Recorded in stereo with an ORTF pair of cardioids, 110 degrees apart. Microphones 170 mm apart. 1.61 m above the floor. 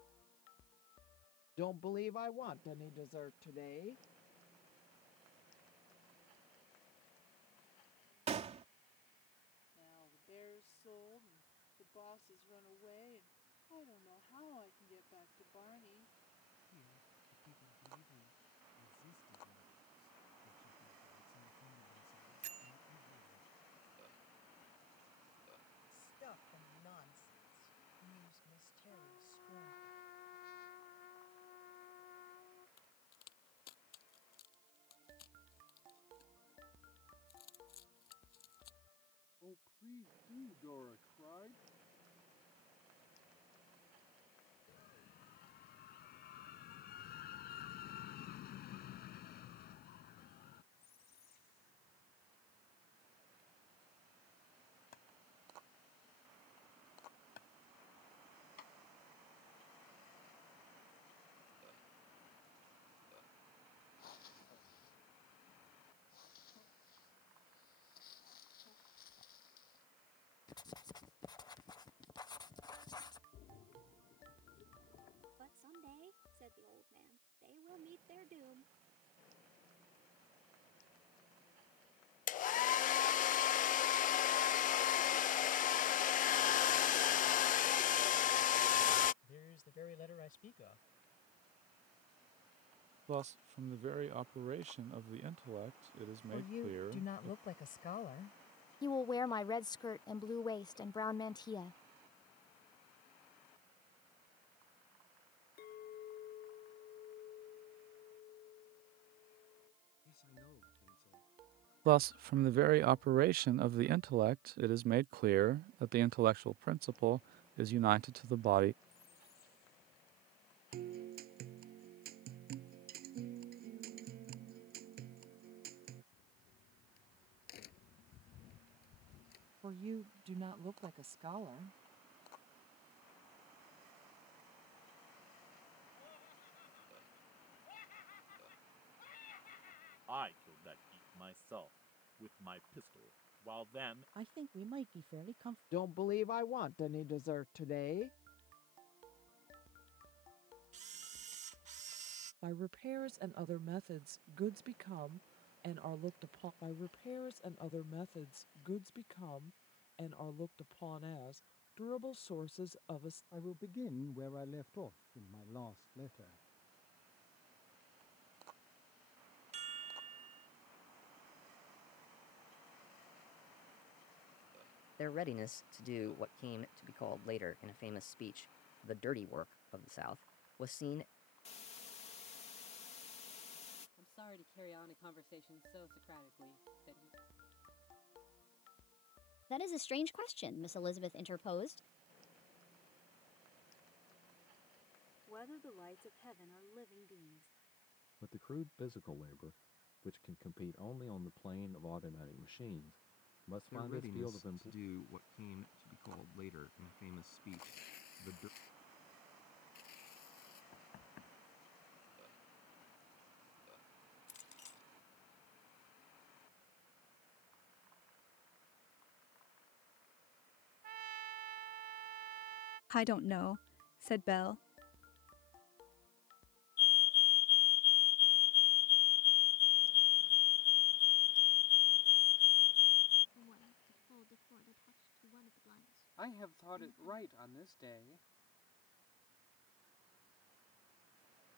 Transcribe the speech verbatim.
Don't believe I want any dessert today. Now the bear's sold and the boss has run away, and I don't know how I can get back to Barney. Here, the people bravely resisted the orders that you can in the themselves and everyone. Stuff and nonsense, mused Miss Terry scornfully. Oh, please do, Dora cried. But someday, said the old man, they will meet their doom. There's the very letter I speak of. Thus, from the very operation of the intellect, it is made well, you clear... you do not look like a scholar. You will wear my red skirt and blue waist and brown mantilla. Yes, I know, Hazel. Thus, from the very operation of the intellect, it is made clear that the intellectual principle is united to the body. For you do not look like a scholar. I killed that geek myself with my pistol, while them... I think we might be fairly comfortable. Don't believe I want any dessert today. By repairs and other methods, goods become... and are looked upon by repairs and other methods, goods become and are looked upon as durable sources of a... I will begin where I left off in my last letter. Their readiness to do what came to be called later in a famous speech, the dirty work of the South, was seen... I'm sorry to carry on a conversation so Socratically, said he. That is a strange question, Miss Elizabeth interposed. Whether the lights of heaven are living beings. But the crude physical labor, which can compete only on the plane of automatic machines, must find its field of employment to do what came to be called later in a famous speech, the dir- I don't know, said Belle. I have thought it right on this day.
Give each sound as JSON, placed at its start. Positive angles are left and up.
{"t": 1.6, "sound": "a woman speaking", "azimuth_deg": 65}
{"t": 8.3, "sound": "a gunshot", "azimuth_deg": -40}
{"t": 9.8, "sound": "a woman speaking", "azimuth_deg": 40}
{"t": 16.7, "sound": "a man speaking", "azimuth_deg": 70}
{"t": 22.4, "sound": "a bell", "azimuth_deg": -45}
{"t": 25.9, "sound": "a woman speaking", "azimuth_deg": 55}
{"t": 28.9, "sound": "a trumpet", "azimuth_deg": 70}
{"t": 32.8, "sound": "a crack", "azimuth_deg": 70}
{"t": 39.4, "sound": "a man speaking", "azimuth_deg": 20}
{"t": 44.7, "sound": "a scream", "azimuth_deg": 70}
{"t": 50.7, "sound": "a squeak", "azimuth_deg": 70}
{"t": 54.9, "sound": "chopping", "azimuth_deg": 60}
{"t": 58.6, "sound": "a clap", "azimuth_deg": 65}
{"t": 64.0, "sound": "breathing", "azimuth_deg": 65}
{"t": 70.5, "sound": "writing", "azimuth_deg": 25}
{"t": 73.3, "sound": "a splash", "azimuth_deg": 65}
{"t": 75.4, "sound": "a woman speaking", "azimuth_deg": -55}
{"t": 82.3, "sound": "a hair dryer", "azimuth_deg": 50}
{"t": 89.2, "sound": "a man speaking", "azimuth_deg": 55}
{"t": 93.1, "sound": "a man speaking", "azimuth_deg": -45}
{"t": 96.3, "sound": "a woman speaking", "azimuth_deg": 55}
{"t": 98.8, "sound": "a woman speaking", "azimuth_deg": 25}
{"t": 105.6, "sound": "a clink", "azimuth_deg": 65}
{"t": 110.0, "sound": "a man speaking", "azimuth_deg": 70}
{"t": 111.8, "sound": "a man speaking", "azimuth_deg": -65}
{"t": 118.8, "sound": "a squeak", "azimuth_deg": 70}
{"t": 120.7, "sound": "a guitar", "azimuth_deg": -65}
{"t": 126.1, "sound": "a crack", "azimuth_deg": 70}
{"t": 129.6, "sound": "a woman speaking", "azimuth_deg": -35}
{"t": 136.0, "sound": "laughter", "azimuth_deg": 55}
{"t": 140.1, "sound": "a man speaking", "azimuth_deg": -10}
{"t": 144.2, "sound": "a man speaking", "azimuth_deg": -30}
{"t": 145.7, "sound": "a woman speaking", "azimuth_deg": 60}
{"t": 150.7, "sound": "a camera shutter", "azimuth_deg": -45}
{"t": 152.4, "sound": "a woman speaking", "azimuth_deg": -65}
{"t": 156.6, "sound": "a woman speaking", "azimuth_deg": 35}
{"t": 163.3, "sound": "a man speaking", "azimuth_deg": 20}
{"t": 169.5, "sound": "a chime", "azimuth_deg": -40}
{"t": 175.0, "sound": "a man speaking", "azimuth_deg": 55}
{"t": 181.4, "sound": "a hiss", "azimuth_deg": 40}
{"t": 184.0, "sound": "a man speaking", "azimuth_deg": 30}
{"t": 189.5, "sound": "a woman speaking", "azimuth_deg": 40}
{"t": 195.3, "sound": "a woman speaking", "azimuth_deg": 15}
{"t": 198.2, "sound": "a man speaking", "azimuth_deg": 30}
{"t": 203.7, "sound": "a man speaking", "azimuth_deg": 70}
{"t": 207.5, "sound": "tearing paper", "azimuth_deg": 70}
{"t": 210.7, "sound": "knocking", "azimuth_deg": 65}
{"t": 214.3, "sound": "a clink", "azimuth_deg": 50}
{"t": 220.8, "sound": "a trumpet", "azimuth_deg": -60}
{"t": 222.9, "sound": "a woman speaking", "azimuth_deg": 60}
{"t": 226.8, "sound": "a fire alarm", "azimuth_deg": 65}
{"t": 233.3, "sound": "a woman speaking", "azimuth_deg": 65}
{"t": 236.2, "sound": "a man speaking", "azimuth_deg": 25}